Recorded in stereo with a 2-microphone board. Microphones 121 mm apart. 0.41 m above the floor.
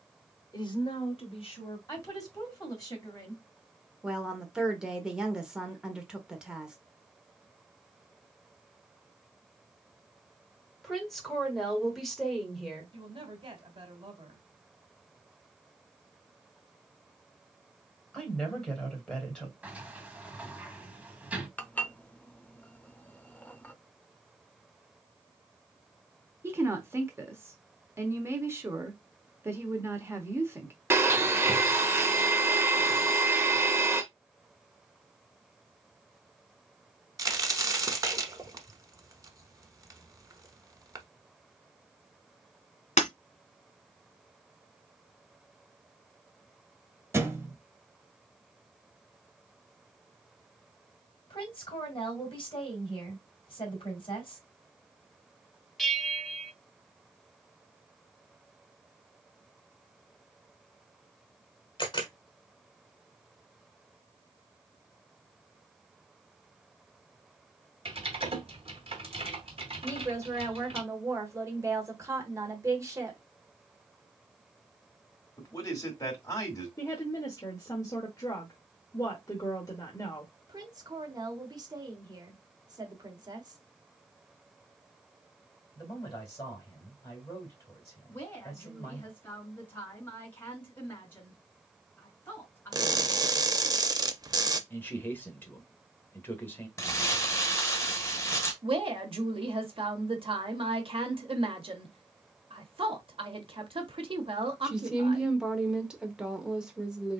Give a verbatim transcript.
It is now, to be sure, I put a spoonful of sugar in. Well, on the third day, the youngest son undertook the task. Prince Coronel will be staying here. You will never get a better lover. I never get out of bed until... He cannot think this, and you may be sure that he would not have you think. Prince Coronel will be staying here, said the princess. Negroes were at work on the wharf loading bales of cotton on a big ship. What is it that I did? He had administered some sort of drug. What, the girl did not know. Prince Coronel will be staying here, said the princess. The moment I saw him, I rode towards him. Where Julie my... has found the time, I can't imagine. I thought I... And she hastened to him and took his hand. Where Julie has found the time, I can't imagine. I thought I had kept her pretty well occupied. She seemed the embodiment of dauntless resolution.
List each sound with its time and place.
0.5 s a woman speaking: 35° left (ahead or behind), 0.9 m; by 1.8 s 50° left (ahead or behind), 2 m
1.9 s a woman speaking: 30° left (ahead or behind), 2 m
4.0 s a woman speaking: 5° right (ahead or behind), 1.1 m
10.8 s a woman speaking: centre (ahead or behind), 1.8 m
12.9 s a woman speaking: 45° right (ahead or behind), 1.7 m
18.1 s a woman speaking: 10° left (ahead or behind), 2 m
19.6 s a sliding door: 15° right (ahead or behind), 0.9 m
21.6 s dishes clattering: 15° left (ahead or behind), 0.5 m
26.4 s a woman speaking: 20° right (ahead or behind), 0.9 m
30.9 s a blender: 20° right (ahead or behind), 0.8 m
37.2 s a crack: 30° right (ahead or behind), 0.8 m
43.0 s breaking glass: 75° left (ahead or behind), 1.9 m
47.1 s a thud: 20° right (ahead or behind), 0.9 m
51.3 s a woman speaking: 45° left (ahead or behind), 2.5 m
55.8 s a bell: centre (ahead or behind), 0.7 m
61.8 s a camera shutter: 40° left (ahead or behind), 1.3 m
67.8 s typing on a keyboard: 55° right (ahead or behind), 1.6 m
69.8 s a woman speaking: 25° right (ahead or behind), 1.6 m
75.4 s a man speaking: 30° left (ahead or behind), 2 m
76.8 s a woman speaking: 30° left (ahead or behind), 1.0 m
80.5 s a woman speaking: 35° right (ahead or behind), 1.2 m
85.8 s a man speaking: 30° left (ahead or behind), 2.5 m
88.1 s a woman speaking: 20° left (ahead or behind), 2.5 m
92.7 s crushing: 30° right (ahead or behind), 0.5 m
94.7 s a man speaking: 15° left (ahead or behind), 1.1 m
96.8 s crumpling: 25° left (ahead or behind), 0.9 m
98.6 s a woman speaking: 50° right (ahead or behind), 1.1 m
104.6 s a woman speaking: 5° right (ahead or behind), 1.0 m